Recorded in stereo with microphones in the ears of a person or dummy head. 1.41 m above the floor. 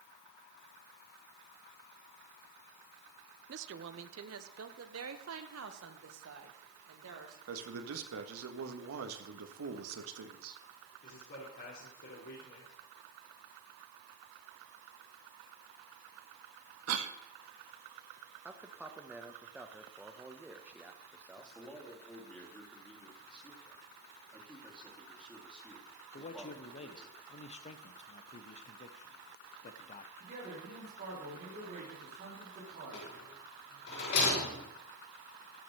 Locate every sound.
3.5 s a woman speaking: 50° right (ahead or behind), 0.6 m; by 7.4 s 75° right (ahead or behind), 2.5 m
7.5 s a man speaking: 80° right, 1.5 m
11.0 s a man speaking: 60° left (ahead or behind), 3.5 m
16.9 s a cough: 85° right, 1.3 m
18.4 s a man speaking: 10° right (ahead or behind), 1.2 m
21.4 s a man speaking: 5° left (ahead or behind), 2.5 m
26.1 s a man speaking: 35° left (ahead or behind), 0.8 m
30.2 s a man speaking: 35° right (ahead or behind), 5.5 m
32.9 s a rattle: 60° left (ahead or behind), 6 m